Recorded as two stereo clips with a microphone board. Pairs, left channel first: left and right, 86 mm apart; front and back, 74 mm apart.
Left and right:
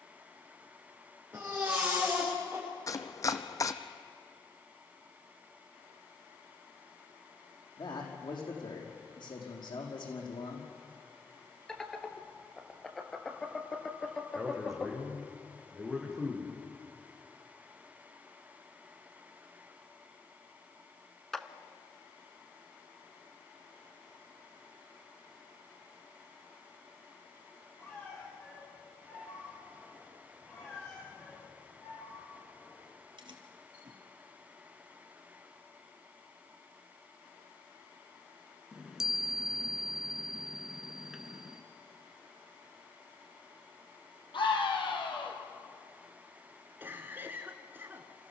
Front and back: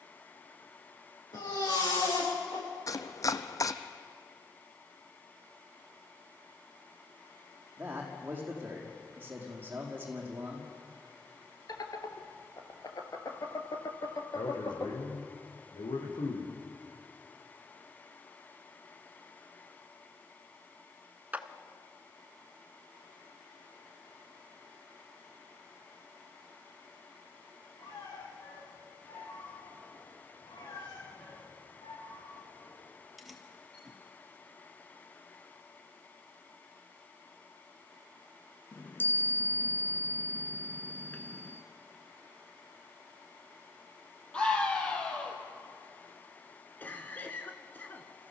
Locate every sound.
1.3 s a baby crying: 20° right, 8 m
2.9 s chopping: 40° left, 0.9 m
7.8 s a man speaking: 115° left, 5.5 m
11.7 s laughter: 5° left, 2 m
14.3 s a man speaking: straight ahead, 5 m
21.3 s a clap: 165° left, 0.9 m
27.8 s a squeak: 20° left, 6.5 m
33.2 s keys jangling: 90° right, 2 m
38.7 s a chime: 10° right, 1.4 m
44.3 s a scream: 75° left, 4 m
46.8 s a cough: 45° right, 1.4 m